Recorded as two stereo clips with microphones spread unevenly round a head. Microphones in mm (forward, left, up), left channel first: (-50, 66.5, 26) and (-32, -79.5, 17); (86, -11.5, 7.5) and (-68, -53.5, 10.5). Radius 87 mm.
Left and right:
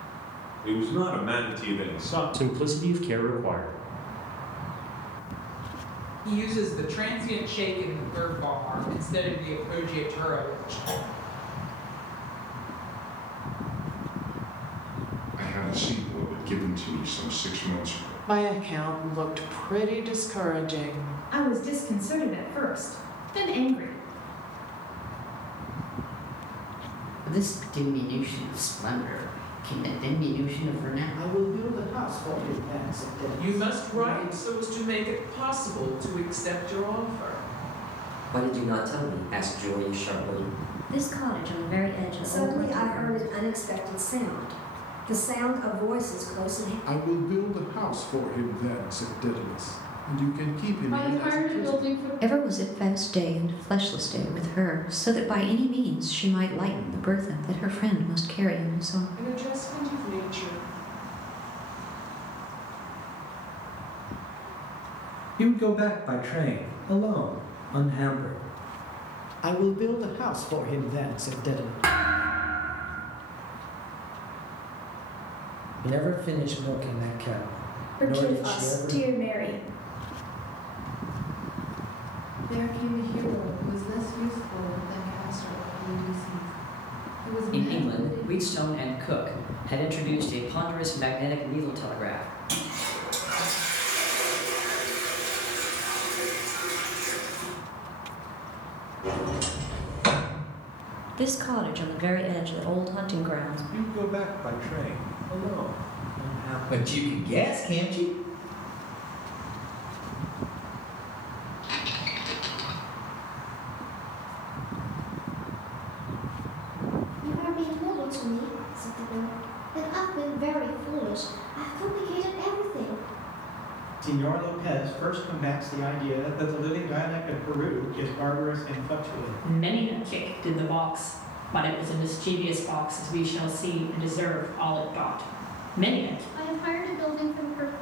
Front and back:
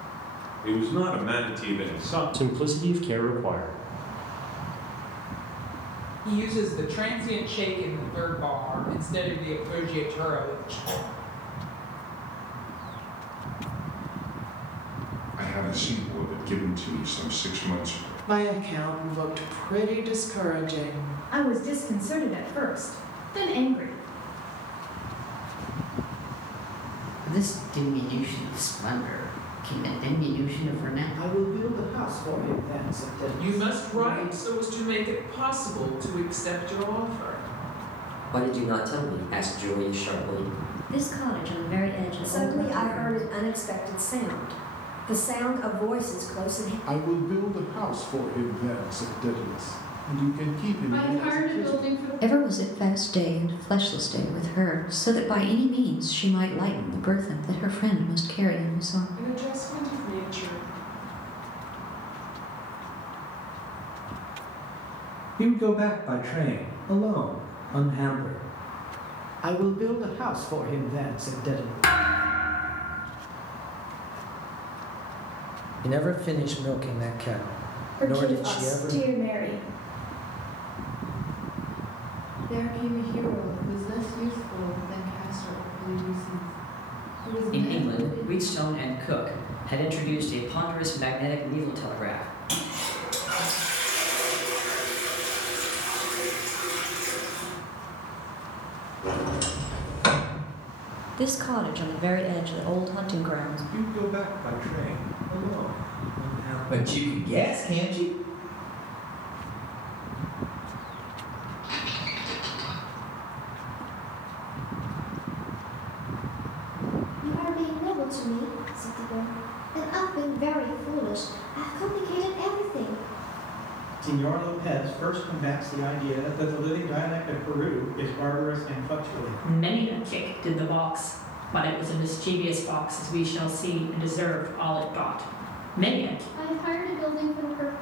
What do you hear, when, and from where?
0.6 s a man speaking: 55° right, 0.9 m; by 2.2 s 120° left, 0.8 m
2.3 s a man speaking: 105° right, 0.6 m
6.2 s a woman speaking: 75° left, 1.2 m
10.9 s a clunk: 90° left, 1.8 m
15.4 s a man speaking: 95° right, 1.3 m
18.3 s a woman speaking: 165° right, 0.8 m
21.3 s a woman speaking: 90° left, 1.8 m
27.2 s a man speaking: 60° left, 0.9 m
31.2 s a man speaking: 10° left, 1.7 m
33.4 s a woman speaking: 110° right, 1.8 m
38.3 s a man speaking: 45° right, 1.2 m
40.9 s a woman speaking: 65° left, 0.7 m
42.2 s a woman speaking: 65° right, 1.1 m
46.9 s a man speaking: 105° left, 0.6 m
50.9 s a woman speaking: 30° left, 1.4 m
52.2 s a woman speaking: 5° right, 0.5 m
59.2 s a woman speaking: 50° right, 1.8 m
65.4 s a man speaking: 90° left, 0.7 m
69.4 s a man speaking: 115° left, 0.5 m
71.8 s a thud: straight ahead, 1.0 m
75.8 s a man speaking: 75° right, 0.5 m
78.0 s a woman speaking: 125° left, 1.1 m
82.5 s a woman speaking: 100° left, 0.9 m
87.5 s a man speaking: 60° left, 0.7 m
92.5 s a toilet flushing: 80° right, 1.9 m
99.0 s a sliding door: 45° right, 1.2 m
101.2 s a woman speaking: 115° right, 0.6 m
103.7 s a man speaking: 145° right, 0.6 m
106.7 s a man speaking: 120° left, 1.3 m
111.6 s a squeak: 90° left, 0.6 m
117.2 s a woman speaking: 25° right, 0.6 m
124.0 s a man speaking: 80° left, 1.4 m
129.4 s a woman speaking: 55° left, 1.3 m
136.3 s a woman speaking: 85° left, 0.6 m